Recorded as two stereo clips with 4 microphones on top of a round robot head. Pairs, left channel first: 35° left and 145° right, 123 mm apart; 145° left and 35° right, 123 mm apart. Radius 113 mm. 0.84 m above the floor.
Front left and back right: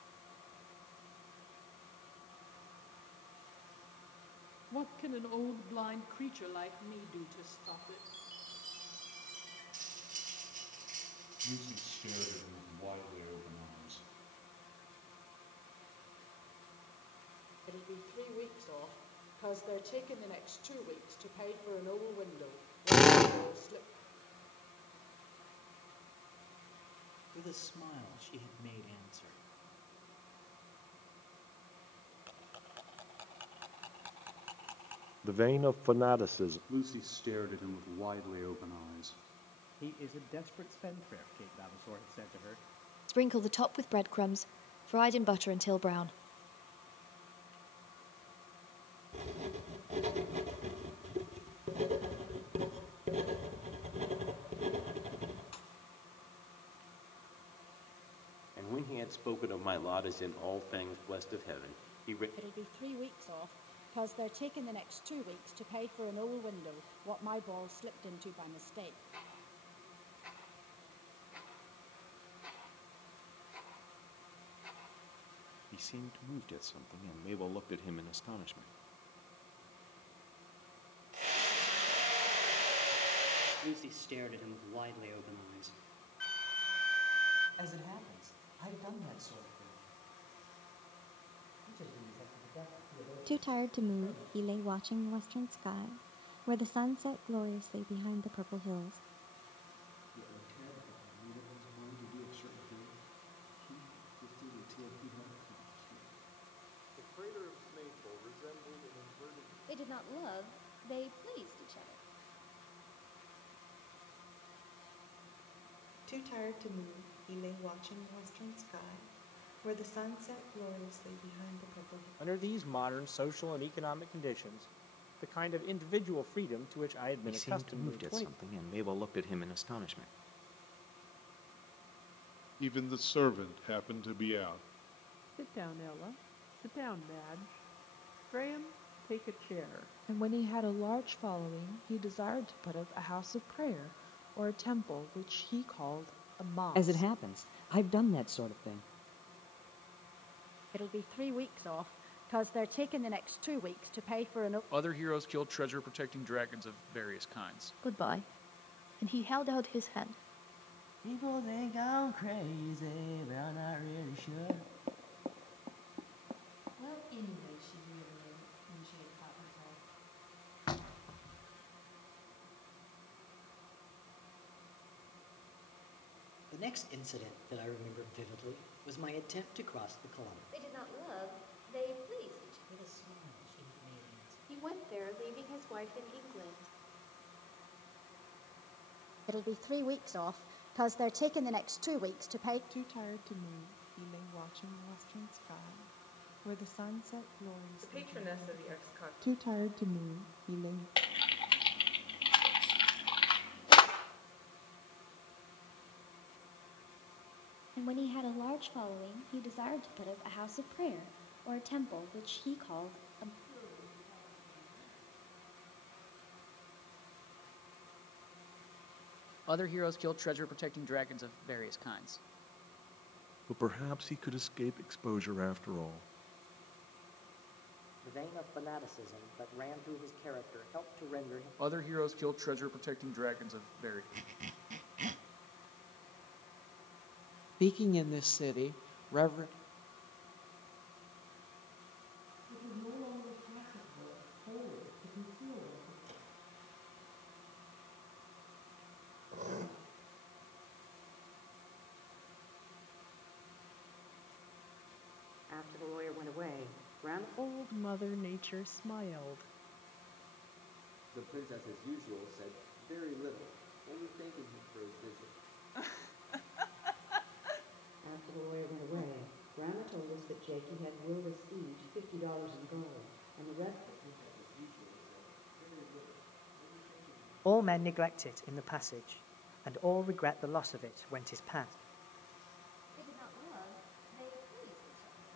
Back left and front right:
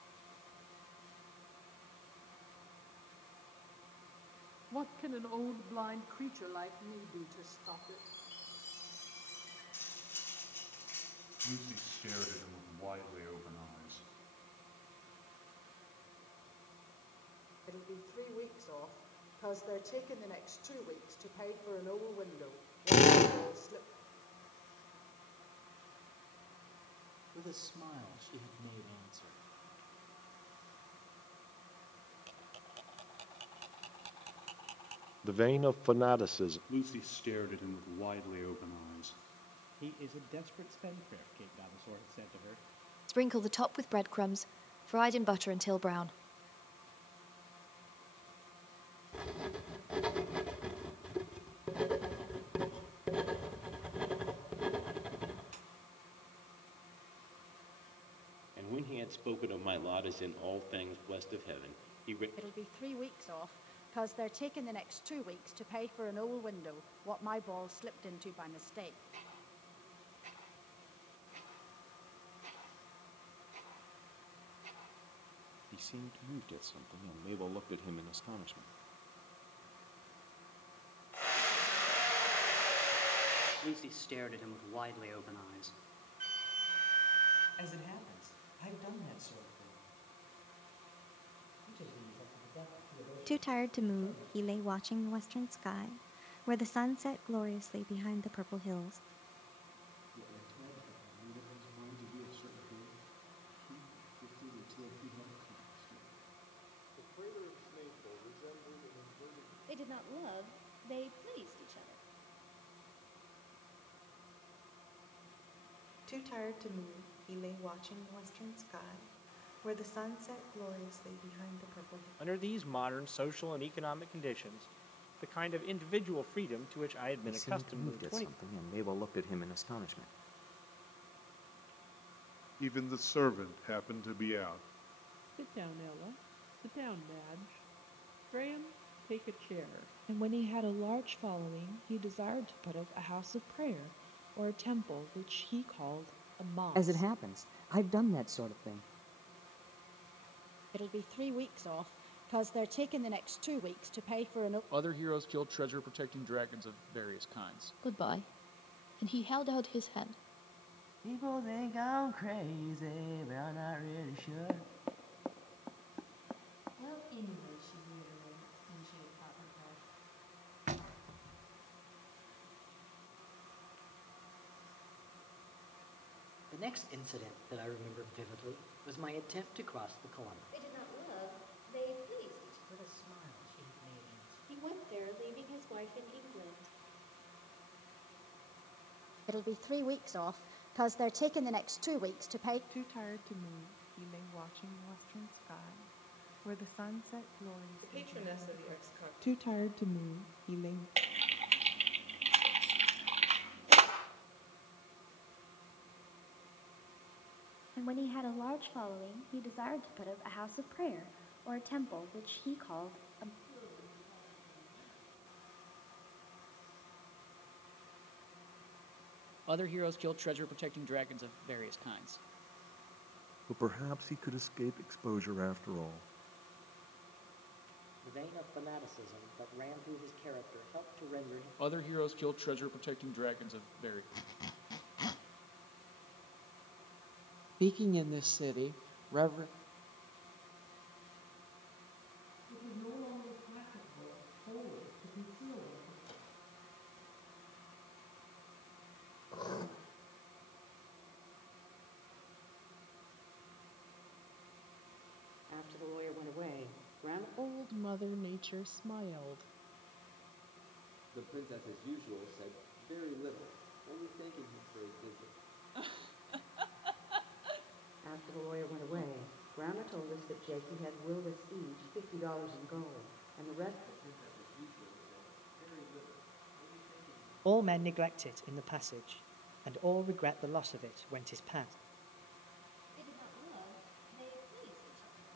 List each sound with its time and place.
4.7 s a woman speaking: 45° left, 1.2 m; by 8.1 s 25° left, 3 m
7.7 s a chime: 145° right, 5.5 m
9.7 s cutlery clinking: 145° right, 1.3 m
11.4 s a man speaking: 110° right, 5 m
17.7 s a woman speaking: 80° left, 3.5 m
22.9 s a drill: 120° left, 2.5 m
27.3 s a man speaking: 15° left, 3 m
32.3 s cutlery clinking: 70° right, 6 m
35.2 s a man speaking: 110° right, 0.7 m
36.7 s a man speaking: 160° left, 1.6 m
39.8 s a man speaking: 35° right, 1.0 m
43.1 s a woman speaking: 50° left, 0.6 m
49.1 s writing: 120° right, 2.5 m
55.5 s a pop: 10° right, 2.5 m
58.6 s a man speaking: 30° right, 2.5 m
62.4 s a woman speaking: 120° right, 1.3 m
69.1 s ticking: 60° right, 8 m
75.7 s a man speaking: 5° left, 1.1 m
81.1 s a scream: 140° right, 6 m
83.6 s a man speaking: 135° right, 2.5 m
86.2 s a flute: 50° right, 5.5 m
87.6 s a man speaking: 155° left, 6 m
91.7 s a man speaking: 100° left, 6.5 m
93.3 s a woman speaking: 130° right, 0.6 m
100.2 s a man speaking: 15° left, 7.5 m
107.0 s a man speaking: 120° left, 3 m
109.7 s a woman speaking: 15° right, 1.9 m
116.1 s a woman speaking: 55° left, 4 m
122.2 s a man speaking: 65° left, 0.9 m
127.3 s a man speaking: 140° left, 1.0 m
132.6 s a man speaking: 75° left, 1.0 m
135.4 s a woman speaking: 35° right, 0.9 m
140.1 s a woman speaking: 20° right, 1.0 m
146.8 s a man speaking: 15° left, 0.6 m
150.7 s a woman speaking: 70° right, 0.6 m
154.7 s a man speaking: 55° right, 0.7 m
157.8 s a woman speaking: 105° left, 0.8 m
161.0 s singing: 40° left, 0.7 m
164.2 s knocking: 120° right, 1.8 m
166.8 s a woman speaking: 85° left, 8.5 m
170.7 s knocking: 20° right, 1.9 m
176.5 s a man speaking: 45° left, 2.5 m
180.5 s a woman speaking: 130° left, 4.5 m
182.7 s a man speaking: 115° right, 4.5 m
184.5 s a woman speaking: 60° right, 3.5 m
189.3 s a woman speaking: 90° right, 0.8 m
192.7 s a woman speaking: 70° left, 1.6 m
197.8 s a woman speaking: 65° right, 3.5 m
199.2 s a woman speaking: 165° left, 1.2 m
201.0 s typing on a keyboard: 10° right, 1.5 m
207.8 s a woman speaking: 70° left, 2 m
213.4 s a man speaking: 100° left, 9 m
219.5 s a man speaking: 20° right, 0.7 m
223.5 s a man speaking: 65° right, 0.7 m
228.0 s a man speaking: 35° right, 2.5 m
231.6 s a man speaking: 160° left, 1.6 m
234.1 s a zipper: 160° right, 0.7 m
237.6 s a woman speaking: straight ahead, 1.0 m
242.5 s a woman speaking: 175° left, 9 m
246.0 s a microwave: 175° right, 5 m
249.3 s writing: 160° right, 3 m
255.5 s a woman speaking: 70° right, 3 m
257.4 s a woman speaking: 30° right, 1.0 m
261.1 s a man speaking: 85° right, 3 m
265.8 s a giggle: 20° right, 1.1 m
268.0 s a woman speaking: 115° right, 3 m
273.8 s a man speaking: 140° right, 9.5 m
277.4 s a man speaking: 35° right, 0.9 m
282.9 s a woman speaking: 75° right, 7.5 m